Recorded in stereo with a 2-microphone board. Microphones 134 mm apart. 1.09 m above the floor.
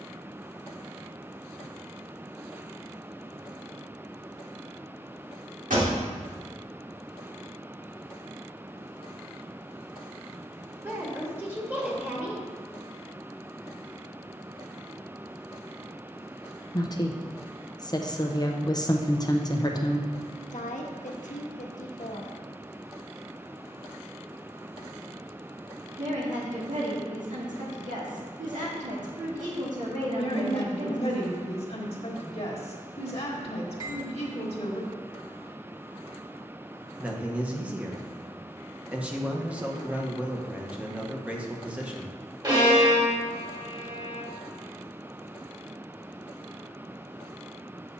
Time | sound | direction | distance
5.7 | a pop | 85° right | 2 m
10.8 | a woman speaking | 15° right (ahead or behind) | 1.9 m
16.7 | a woman speaking | 30° left (ahead or behind) | 0.6 m
20.5 | a woman speaking | 75° left (ahead or behind) | 1.0 m
26.0 | a woman speaking | 70° right (ahead or behind) | 2 m
30.1 | a woman speaking | 55° left (ahead or behind) | 1.5 m
33.8 | cutlery clinking | 30° right (ahead or behind) | 2.0 m
37.0 | a man speaking | 10° right (ahead or behind) | 0.9 m
42.4 | a violin | 35° right (ahead or behind) | 3 m